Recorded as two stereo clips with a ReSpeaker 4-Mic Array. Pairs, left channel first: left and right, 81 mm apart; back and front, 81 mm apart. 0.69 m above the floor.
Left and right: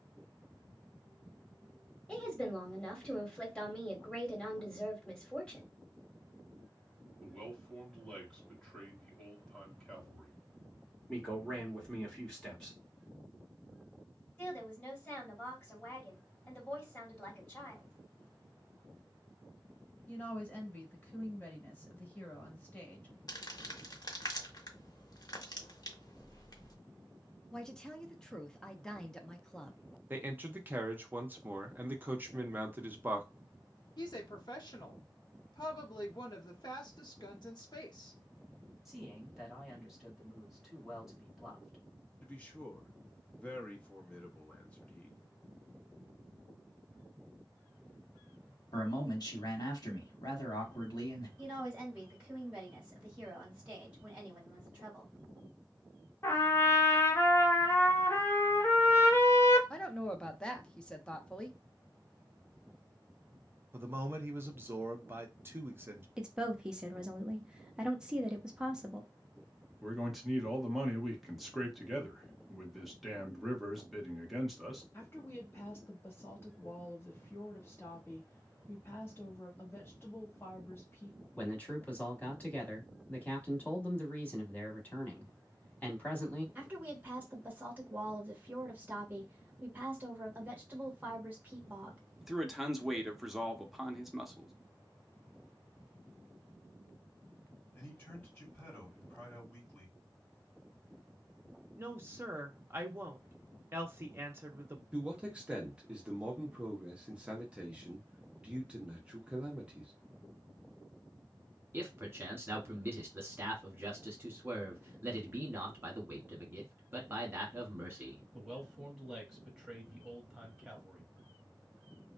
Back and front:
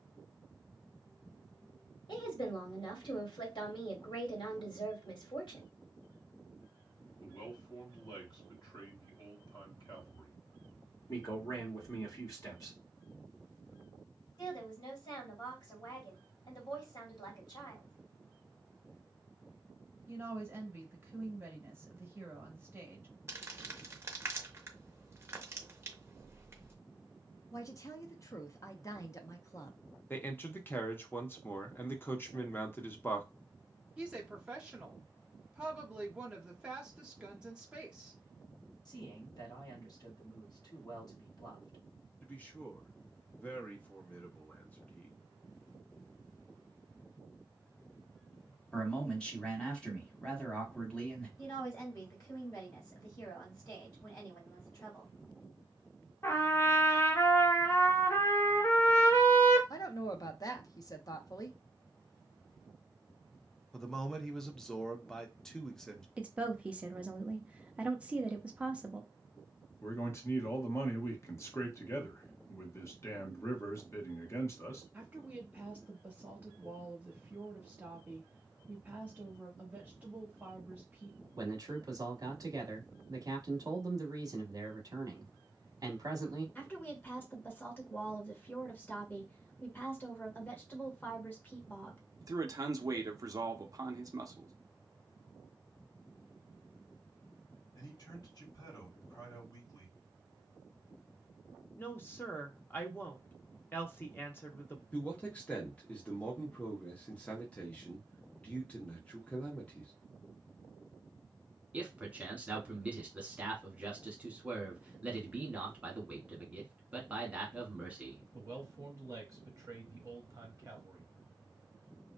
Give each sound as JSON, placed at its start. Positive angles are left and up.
{"t": 2.1, "sound": "a woman speaking", "azimuth_deg": 170, "distance_m": 1.6}
{"t": 7.2, "sound": "a man speaking", "azimuth_deg": 175, "distance_m": 1.8}
{"t": 11.1, "sound": "a man speaking", "azimuth_deg": 165, "distance_m": 1.6}
{"t": 14.4, "sound": "a woman speaking", "azimuth_deg": 165, "distance_m": 1.7}
{"t": 20.1, "sound": "a woman speaking", "azimuth_deg": 40, "distance_m": 1.1}
{"t": 23.3, "sound": "crumpling", "azimuth_deg": 60, "distance_m": 0.7}
{"t": 27.5, "sound": "a woman speaking", "azimuth_deg": 170, "distance_m": 0.6}
{"t": 30.1, "sound": "a man speaking", "azimuth_deg": -135, "distance_m": 0.6}
{"t": 34.0, "sound": "a woman speaking", "azimuth_deg": 75, "distance_m": 1.0}
{"t": 38.9, "sound": "a man speaking", "azimuth_deg": -175, "distance_m": 1.6}
{"t": 42.2, "sound": "a man speaking", "azimuth_deg": 135, "distance_m": 0.8}
{"t": 48.7, "sound": "a man speaking", "azimuth_deg": 105, "distance_m": 1.3}
{"t": 51.4, "sound": "a woman speaking", "azimuth_deg": -155, "distance_m": 1.6}
{"t": 56.2, "sound": "a trumpet", "azimuth_deg": 135, "distance_m": 0.7}
{"t": 59.7, "sound": "a woman speaking", "azimuth_deg": 165, "distance_m": 0.6}
{"t": 63.7, "sound": "a man speaking", "azimuth_deg": -100, "distance_m": 0.6}
{"t": 66.2, "sound": "a woman speaking", "azimuth_deg": -30, "distance_m": 0.6}
{"t": 69.8, "sound": "a man speaking", "azimuth_deg": -175, "distance_m": 0.8}
{"t": 74.9, "sound": "a woman speaking", "azimuth_deg": 50, "distance_m": 1.2}
{"t": 81.4, "sound": "a man speaking", "azimuth_deg": 25, "distance_m": 0.9}
{"t": 86.5, "sound": "a woman speaking", "azimuth_deg": -135, "distance_m": 1.1}
{"t": 92.2, "sound": "a man speaking", "azimuth_deg": -5, "distance_m": 0.6}
{"t": 97.8, "sound": "a man speaking", "azimuth_deg": 165, "distance_m": 1.8}
{"t": 101.8, "sound": "a woman speaking", "azimuth_deg": -130, "distance_m": 0.6}
{"t": 104.9, "sound": "a man speaking", "azimuth_deg": -135, "distance_m": 0.7}
{"t": 111.7, "sound": "a man speaking", "azimuth_deg": -55, "distance_m": 1.2}
{"t": 118.3, "sound": "a man speaking", "azimuth_deg": -5, "distance_m": 1.3}